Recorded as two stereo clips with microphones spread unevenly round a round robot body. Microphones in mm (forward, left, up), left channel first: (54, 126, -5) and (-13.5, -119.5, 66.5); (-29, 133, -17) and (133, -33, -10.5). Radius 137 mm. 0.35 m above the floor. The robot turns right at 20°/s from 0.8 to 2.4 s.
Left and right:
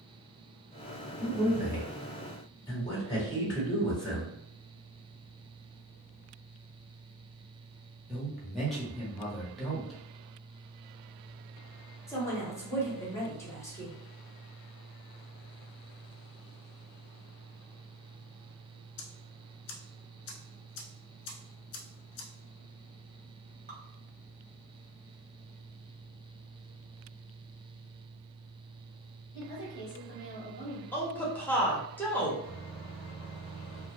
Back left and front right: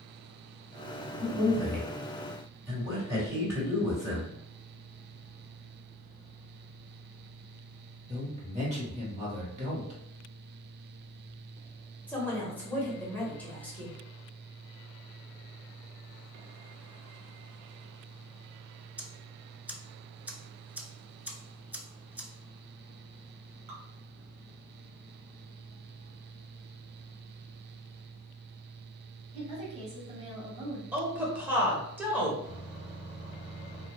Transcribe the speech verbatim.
What were they? And what had he to do with them? Don't mention him, Mother, don't. Someone else would have been ready to ask you. In other cases, the male alone. Oh, Papa, don't!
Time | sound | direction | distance
1.2 | a man speaking | straight ahead | 2.0 m
8.1 | a man speaking | 5° left | 1.4 m
12.1 | a woman speaking | 65° left | 1.2 m
19.0 | ticking | 40° left | 0.7 m
23.7 | dripping | 45° right | 1.2 m
29.3 | a woman speaking | 15° left | 1.8 m
30.9 | a woman speaking | 30° left | 0.9 m
32.4 | a microwave | 35° left | 1.5 m